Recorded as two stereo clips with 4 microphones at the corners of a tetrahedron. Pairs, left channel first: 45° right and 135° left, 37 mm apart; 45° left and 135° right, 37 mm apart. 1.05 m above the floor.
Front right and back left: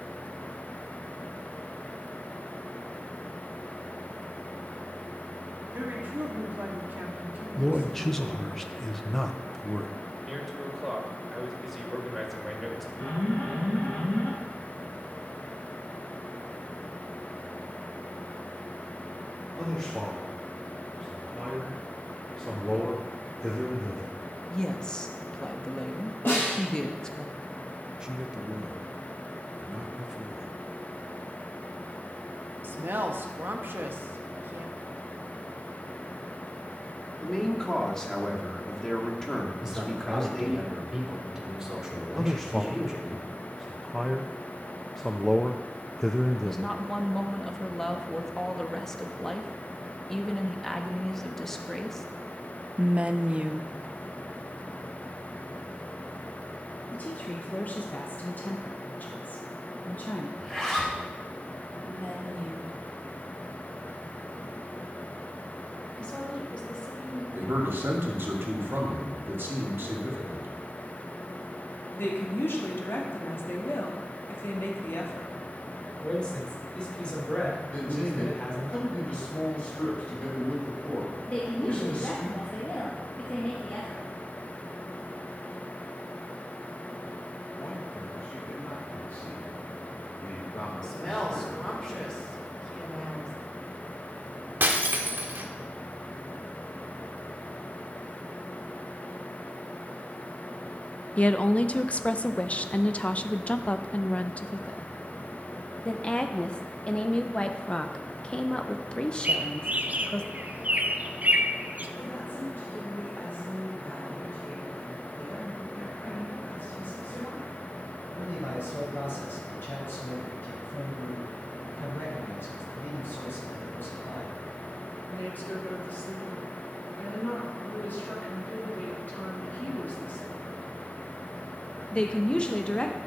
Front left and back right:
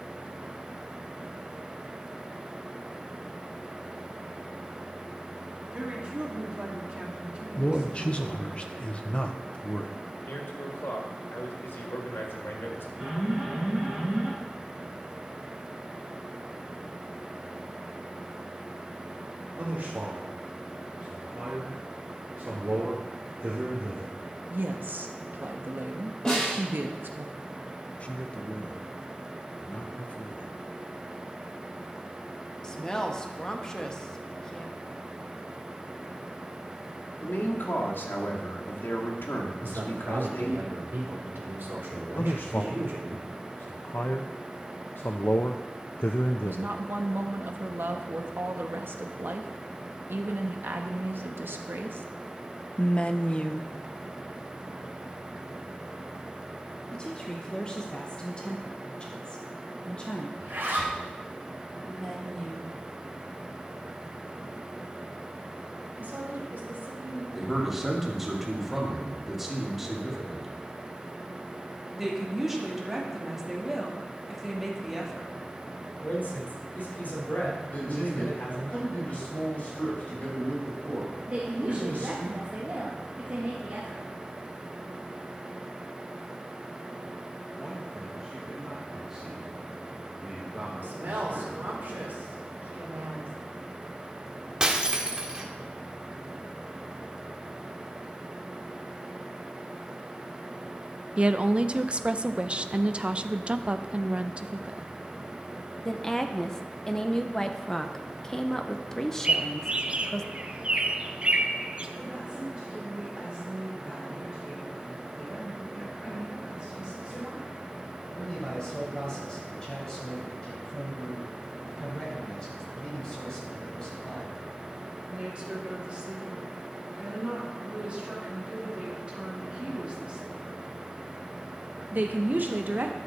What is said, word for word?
Lloyd Chislehurst is not the word. Near two o'clock, I was busy organizing my notes. Other swallow. Some higher, some lower, hither and thither. Yes, replied the lady. She did explain. She hit the window, not before. Smells scrumptious. The main cause, however, of their return is because they never people into social relations. Other swallows, some higher, some lower, hither and thither. Was not one moment of her love worth all the rest of life, even in the agonies of disgrace? Menu. The tea tree flourishes best in temperate regions. In China. Menu. They heard a sentence or two from him that seemed significant. They can usually direct them as they will, if they make the effort. For instance, this piece of bread. They just it has accompanied small strips together with the pork. They can usually direct them as they will, if they make the effort. One thing she did not conceive, the promise smells scrumptious. He had only to express a wish, and Natasha would jump up and run to fulfill. Then Agnes, in a new white frock, came up with three shillings. Only by a slow process, the child slowly became firmly become recognized as the leading source of their supply. They observed her the sleeper, and not really struck him vividly at the time that he was the sleeper. They can usually direct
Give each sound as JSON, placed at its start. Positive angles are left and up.
{"t": 5.7, "sound": "a woman speaking", "azimuth_deg": 175, "distance_m": 2.0}
{"t": 7.6, "sound": "a man speaking", "azimuth_deg": 25, "distance_m": 0.9}
{"t": 10.2, "sound": "a man speaking", "azimuth_deg": 45, "distance_m": 1.7}
{"t": 13.0, "sound": "an alarm", "azimuth_deg": -55, "distance_m": 3.5}
{"t": 19.6, "sound": "a man speaking", "azimuth_deg": -120, "distance_m": 1.8}
{"t": 24.5, "sound": "a woman speaking", "azimuth_deg": -110, "distance_m": 1.0}
{"t": 26.2, "sound": "a snare drum", "azimuth_deg": -25, "distance_m": 5.0}
{"t": 28.0, "sound": "a man speaking", "azimuth_deg": 75, "distance_m": 0.9}
{"t": 32.6, "sound": "a woman speaking", "azimuth_deg": 115, "distance_m": 1.1}
{"t": 37.2, "sound": "a man speaking", "azimuth_deg": 30, "distance_m": 1.7}
{"t": 39.6, "sound": "a man speaking", "azimuth_deg": -145, "distance_m": 2.5}
{"t": 42.2, "sound": "a man speaking", "azimuth_deg": 40, "distance_m": 0.5}
{"t": 46.4, "sound": "a woman speaking", "azimuth_deg": -125, "distance_m": 1.0}
{"t": 52.8, "sound": "a woman speaking", "azimuth_deg": 95, "distance_m": 0.5}
{"t": 56.9, "sound": "a woman speaking", "azimuth_deg": -15, "distance_m": 0.9}
{"t": 60.4, "sound": "a zipper", "azimuth_deg": -115, "distance_m": 3.0}
{"t": 61.8, "sound": "a woman speaking", "azimuth_deg": -45, "distance_m": 3.5}
{"t": 66.0, "sound": "a woman speaking", "azimuth_deg": -105, "distance_m": 3.0}
{"t": 67.3, "sound": "a man speaking", "azimuth_deg": 140, "distance_m": 2.0}
{"t": 72.0, "sound": "a woman speaking", "azimuth_deg": -50, "distance_m": 1.7}
{"t": 76.0, "sound": "a man speaking", "azimuth_deg": 15, "distance_m": 4.0}
{"t": 77.7, "sound": "a man speaking", "azimuth_deg": 0, "distance_m": 5.0}
{"t": 81.3, "sound": "a woman speaking", "azimuth_deg": -90, "distance_m": 1.5}
{"t": 87.5, "sound": "a man speaking", "azimuth_deg": -55, "distance_m": 1.3}
{"t": 90.8, "sound": "a woman speaking", "azimuth_deg": -110, "distance_m": 4.0}
{"t": 94.6, "sound": "breaking glass", "azimuth_deg": 160, "distance_m": 1.2}
{"t": 101.2, "sound": "a woman speaking", "azimuth_deg": -85, "distance_m": 0.5}
{"t": 105.8, "sound": "a woman speaking", "azimuth_deg": -20, "distance_m": 0.7}
{"t": 109.2, "sound": "a bird", "azimuth_deg": 175, "distance_m": 0.6}
{"t": 112.0, "sound": "a woman speaking", "azimuth_deg": -70, "distance_m": 4.0}
{"t": 118.1, "sound": "a man speaking", "azimuth_deg": -20, "distance_m": 4.5}
{"t": 125.1, "sound": "a woman speaking", "azimuth_deg": -75, "distance_m": 2.5}
{"t": 131.9, "sound": "a woman speaking", "azimuth_deg": -100, "distance_m": 0.7}